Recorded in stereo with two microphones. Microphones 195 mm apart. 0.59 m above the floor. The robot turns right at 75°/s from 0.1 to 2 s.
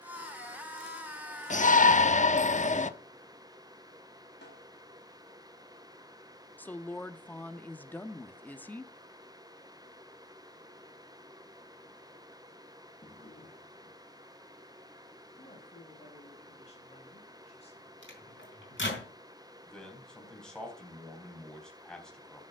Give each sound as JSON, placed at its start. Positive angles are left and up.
{"t": 1.5, "sound": "a shout", "azimuth_deg": 70, "distance_m": 0.8}
{"t": 4.4, "sound": "a snare drum", "side_deg": 75, "distance_m": 4.5}
{"t": 6.6, "sound": "a woman speaking", "side_deg": 10, "distance_m": 0.7}
{"t": 13.0, "sound": "a drawer", "side_deg": 45, "distance_m": 3.0}
{"t": 15.3, "sound": "a woman speaking", "side_deg": 35, "distance_m": 5.0}
{"t": 18.0, "sound": "a microwave", "side_deg": 85, "distance_m": 3.5}
{"t": 19.7, "sound": "a man speaking", "side_deg": 5, "distance_m": 3.5}